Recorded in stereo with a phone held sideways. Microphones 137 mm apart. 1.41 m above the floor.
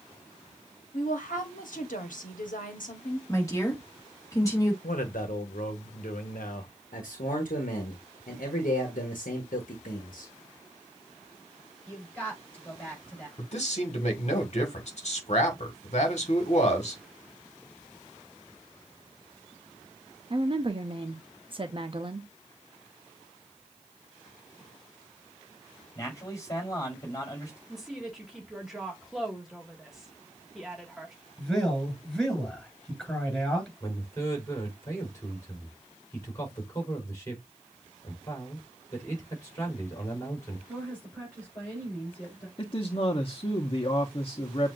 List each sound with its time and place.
0.9 s a woman speaking: 75° left (ahead or behind), 1.2 m
3.3 s a woman speaking: 25° left (ahead or behind), 1.9 m
4.8 s a man speaking: 85° left, 1.2 m
6.9 s a man speaking: 80° left, 1.2 m
11.9 s a woman speaking: 10° left (ahead or behind), 4 m
13.4 s a man speaking: 55° left (ahead or behind), 1.8 m
20.3 s a woman speaking: 40° right (ahead or behind), 0.8 m
25.9 s a man speaking: 25° left (ahead or behind), 4 m
27.7 s a woman speaking: centre (ahead or behind), 1.9 m
31.4 s a man speaking: 10° left (ahead or behind), 5.5 m
33.8 s a man speaking: 25° left (ahead or behind), 4 m
40.7 s a woman speaking: 10° left (ahead or behind), 4.5 m
42.6 s a man speaking: 40° left (ahead or behind), 1.0 m